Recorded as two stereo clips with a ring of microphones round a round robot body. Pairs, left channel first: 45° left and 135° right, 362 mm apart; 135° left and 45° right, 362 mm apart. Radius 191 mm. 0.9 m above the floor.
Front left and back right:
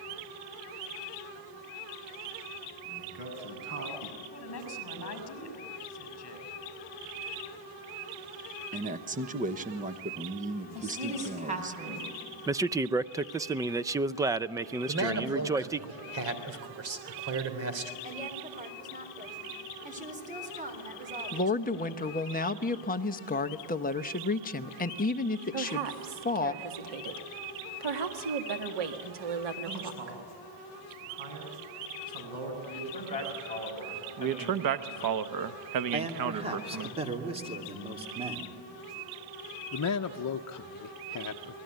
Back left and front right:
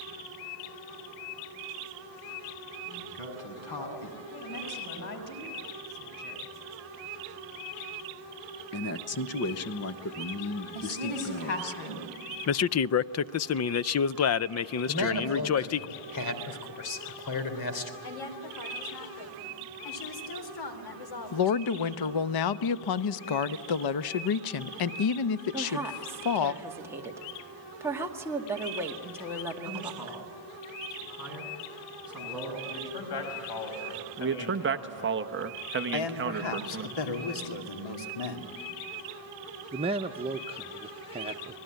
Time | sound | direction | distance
2.9 | a man speaking | 165° left | 6.5 m
4.3 | a woman speaking | 95° left | 6 m
8.7 | a man speaking | 165° left | 1.2 m
10.8 | a woman speaking | 155° left | 6 m
12.5 | a man speaking | 150° left | 0.5 m
14.9 | a man speaking | 175° left | 3.5 m
18.0 | a woman speaking | 155° left | 4 m
21.3 | a woman speaking | 110° left | 0.9 m
25.5 | a woman speaking | 130° right | 2 m
29.6 | a man speaking | 130° right | 8 m
32.6 | a man speaking | 120° left | 8 m
34.2 | a man speaking | 105° right | 1.0 m
35.9 | a man speaking | 150° left | 2.5 m
39.7 | a man speaking | 25° left | 0.7 m